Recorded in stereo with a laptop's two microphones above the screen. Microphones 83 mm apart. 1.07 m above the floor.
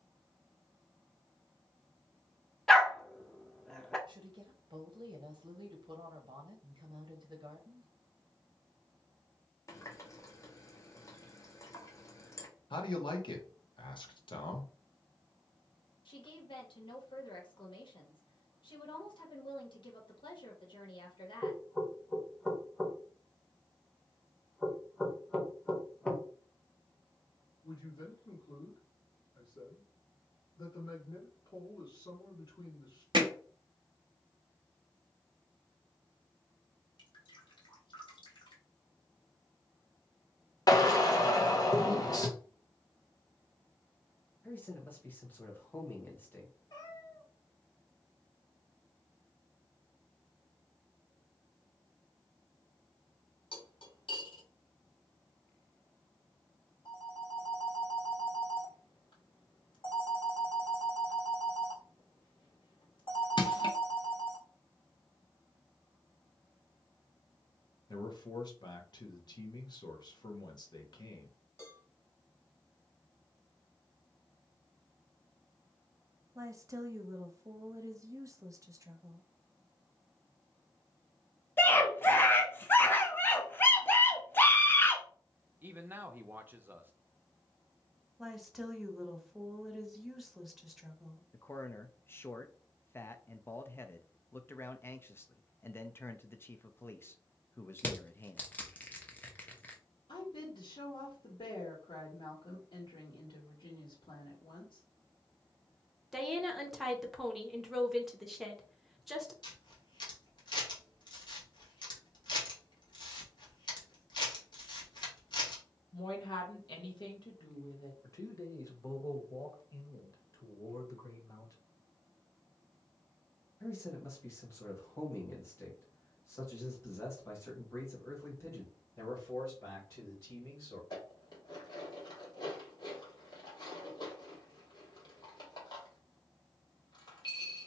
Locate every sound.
2.7 s a dog barking: 5° left (ahead or behind), 0.6 m
4.1 s a woman speaking: 65° right (ahead or behind), 0.9 m
9.7 s a running tap: 40° left (ahead or behind), 0.6 m
12.7 s a man speaking: 75° left (ahead or behind), 0.9 m
16.1 s a woman speaking: 75° left (ahead or behind), 1.3 m
21.4 s knocking: 10° left (ahead or behind), 0.7 m
27.6 s a man speaking: 60° left (ahead or behind), 1.4 m
33.1 s hammering: 70° right (ahead or behind), 0.8 m
37.0 s dripping: 75° left (ahead or behind), 1.4 m
40.7 s a drill: 50° left (ahead or behind), 0.7 m
44.4 s a man speaking: 25° left (ahead or behind), 0.9 m
46.7 s a cat meowing: 60° left (ahead or behind), 1.4 m
53.5 s cutlery clinking: 85° left, 1.7 m
56.9 s a phone ringing: 75° left (ahead or behind), 1.2 m
63.4 s crushing: 65° left (ahead or behind), 0.6 m
67.9 s a man speaking: 60° left (ahead or behind), 0.8 m
71.6 s a cowbell: 30° left (ahead or behind), 1.2 m
76.3 s a woman speaking: 40° right (ahead or behind), 0.8 m
81.6 s a scream: 25° left (ahead or behind), 0.8 m
85.6 s a man speaking: 25° right (ahead or behind), 0.7 m
88.2 s a woman speaking: 5° right (ahead or behind), 1.1 m
91.3 s a man speaking: 30° left (ahead or behind), 0.5 m
97.8 s crushing: 20° left (ahead or behind), 0.5 m
100.1 s a woman speaking: 85° left, 1.4 m
106.1 s a woman speaking: centre (ahead or behind), 0.7 m
109.4 s a camera shutter: 65° left (ahead or behind), 1.1 m
115.9 s a woman speaking: 65° left (ahead or behind), 1.2 m
118.0 s a man speaking: 40° left (ahead or behind), 1.1 m
123.6 s a man speaking: 35° left (ahead or behind), 1.1 m
129.0 s a man speaking: 45° left (ahead or behind), 1.6 m
130.9 s dishes clattering: 60° left (ahead or behind), 1.3 m